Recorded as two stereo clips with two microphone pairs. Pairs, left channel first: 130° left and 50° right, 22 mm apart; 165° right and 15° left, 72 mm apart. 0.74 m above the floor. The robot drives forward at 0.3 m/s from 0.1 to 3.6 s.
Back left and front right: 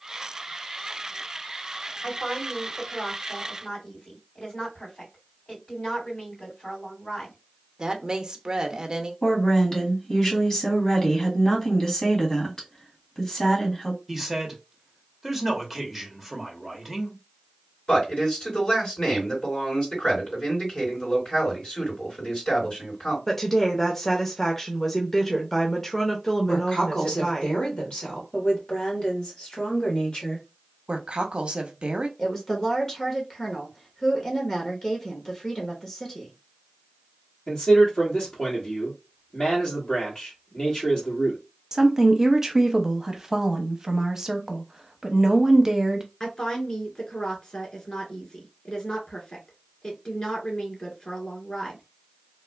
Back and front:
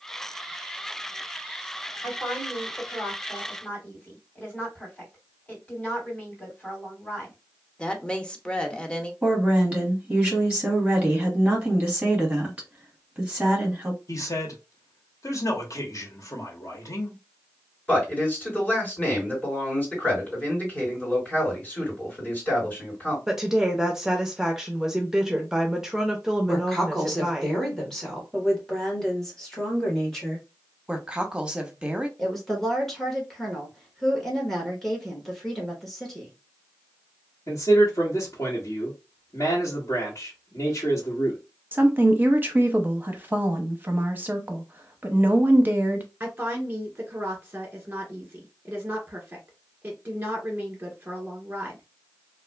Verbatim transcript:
I find me the Piastra is not easy. It is not perfect. It do not remain good for a long ride. That may spread at any... Poor Brandon, usually so ready, had nothing to say to that, but sat and helped. He said, "There's no occasion for my writing." But it is to the last name that belongs the credit of indicating the locality suitable for the establishing of couples. But today that satisfaction was embittered by Matrona Philimonovna's couples have buried themselves. But with Brandon's stronger nature, where cockles have buried... It was the large-hearted colonel who in a manner gave him the freedom of the city. Considered from this point of view, man is the branch, nature is the root. Something irretrievable had fallen from our circle, but no one dared... I find me the carrozza is not easy. It is not perfect. It do not remain good for a long ride.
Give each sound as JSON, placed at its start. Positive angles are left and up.
{"t": 2.0, "sound": "a woman speaking", "azimuth_deg": 120, "distance_m": 2.5}
{"t": 7.8, "sound": "a woman speaking", "azimuth_deg": -95, "distance_m": 0.7}
{"t": 9.2, "sound": "a woman speaking", "azimuth_deg": 85, "distance_m": 1.5}
{"t": 14.1, "sound": "a man speaking", "azimuth_deg": -145, "distance_m": 1.1}
{"t": 17.9, "sound": "a man speaking", "azimuth_deg": 130, "distance_m": 2.5}
{"t": 23.3, "sound": "a woman speaking", "azimuth_deg": 90, "distance_m": 0.6}
{"t": 26.5, "sound": "a woman speaking", "azimuth_deg": 115, "distance_m": 1.6}
{"t": 28.3, "sound": "a woman speaking", "azimuth_deg": 115, "distance_m": 1.5}
{"t": 30.9, "sound": "a woman speaking", "azimuth_deg": -55, "distance_m": 0.7}
{"t": 32.2, "sound": "a woman speaking", "azimuth_deg": 115, "distance_m": 0.9}
{"t": 37.5, "sound": "a man speaking", "azimuth_deg": 160, "distance_m": 1.5}
{"t": 41.7, "sound": "a woman speaking", "azimuth_deg": -5, "distance_m": 0.7}
{"t": 46.2, "sound": "a woman speaking", "azimuth_deg": 80, "distance_m": 1.5}